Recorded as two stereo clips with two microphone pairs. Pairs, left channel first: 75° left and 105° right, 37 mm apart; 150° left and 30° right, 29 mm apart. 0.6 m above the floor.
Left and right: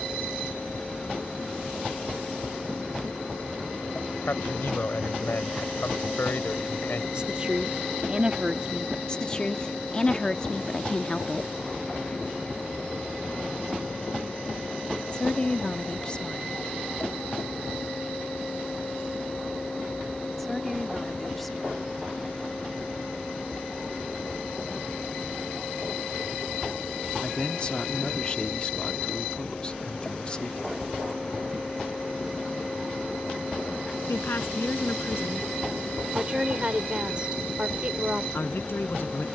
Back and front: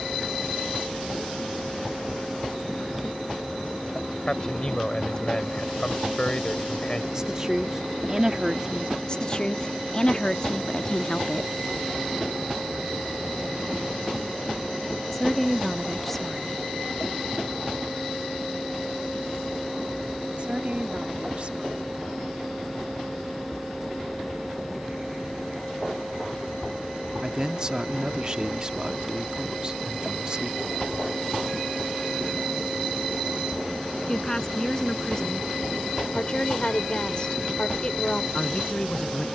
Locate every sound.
4.3 s a man speaking: 85° left
7.1 s a woman speaking: 75° right
9.1 s a woman speaking: 135° left
15.1 s a woman speaking: 80° left
20.4 s a woman speaking: 10° right
27.2 s a man speaking: 20° left
34.1 s a woman speaking: 80° left
36.1 s a woman speaking: 160° right
38.3 s a man speaking: 95° left